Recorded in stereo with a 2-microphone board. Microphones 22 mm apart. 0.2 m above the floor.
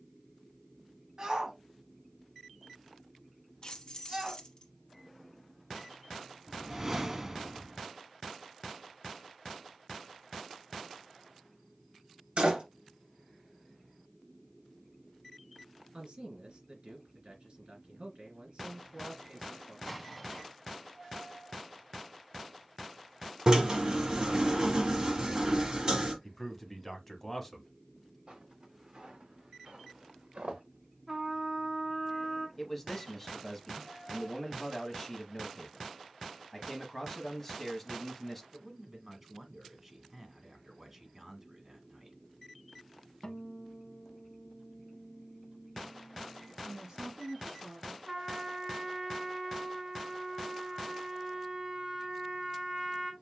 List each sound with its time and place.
1.2 s a shout: 30° right (ahead or behind), 1.1 m
3.6 s keys jangling: 45° left (ahead or behind), 0.9 m
6.5 s a whoosh: 20° right (ahead or behind), 0.6 m
12.4 s a door slam: 60° right (ahead or behind), 2 m
15.9 s a man speaking: 60° right (ahead or behind), 3 m
19.9 s an explosion: centre (ahead or behind), 0.7 m
23.5 s a drill: 30° right (ahead or behind), 1.5 m
26.2 s a man speaking: 20° left (ahead or behind), 1.1 m
28.3 s footsteps: 45° right (ahead or behind), 3.5 m; by 30.6 s 80° right, 1.4 m
31.1 s a trumpet: 5° right (ahead or behind), 1.2 m
32.6 s a man speaking: 20° left (ahead or behind), 1.0 m
38.5 s a man speaking: 15° right (ahead or behind), 1.5 m
43.2 s a guitar: 45° left (ahead or behind), 0.7 m
46.6 s a woman speaking: 60° right (ahead or behind), 3 m
48.1 s a trumpet: 25° right (ahead or behind), 2 m